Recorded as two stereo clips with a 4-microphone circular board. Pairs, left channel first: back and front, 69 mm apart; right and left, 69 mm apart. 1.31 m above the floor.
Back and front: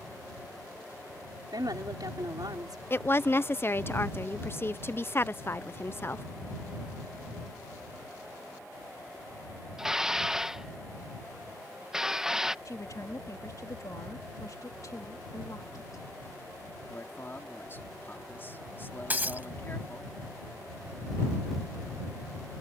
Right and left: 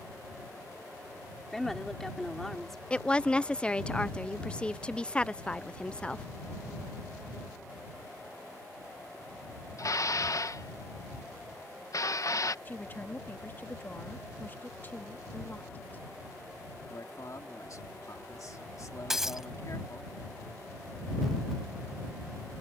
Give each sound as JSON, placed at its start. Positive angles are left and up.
{"t": 1.5, "sound": "a woman speaking", "azimuth_deg": -5}
{"t": 2.9, "sound": "a woman speaking", "azimuth_deg": -155}
{"t": 9.8, "sound": "dishes clattering", "azimuth_deg": -80}
{"t": 12.7, "sound": "a woman speaking", "azimuth_deg": -150}
{"t": 16.9, "sound": "a man speaking", "azimuth_deg": -120}
{"t": 19.1, "sound": "breaking glass", "azimuth_deg": 15}